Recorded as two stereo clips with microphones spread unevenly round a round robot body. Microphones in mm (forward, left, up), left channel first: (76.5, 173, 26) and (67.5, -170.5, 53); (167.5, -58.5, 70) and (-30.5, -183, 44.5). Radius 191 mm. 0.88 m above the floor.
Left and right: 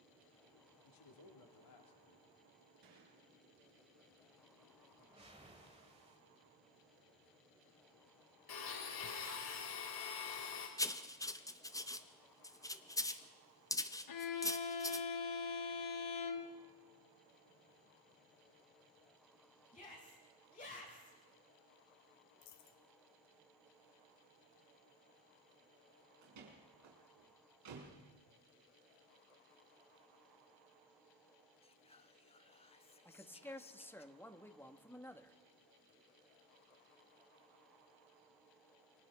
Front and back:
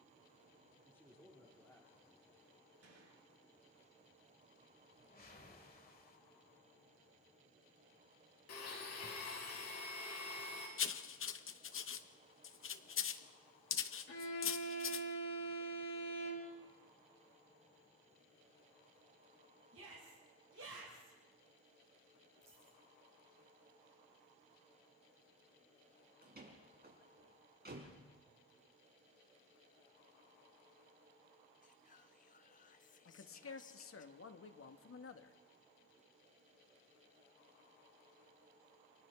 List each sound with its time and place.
0.8 s a man speaking: 115° left, 2 m
2.8 s a gunshot: 130° right, 6 m
4.9 s a whoosh: 20° right, 3 m
8.5 s a blender: 70° left, 4.5 m
10.8 s writing: 15° left, 1.2 m
14.1 s a violin: 80° left, 2.5 m
19.7 s a shout: 160° left, 3.5 m
22.4 s a dropped coin: 140° left, 1.4 m
26.2 s a door slam: 100° right, 6 m
31.6 s whispering: 50° left, 0.9 m
33.0 s a man speaking: 5° left, 1.6 m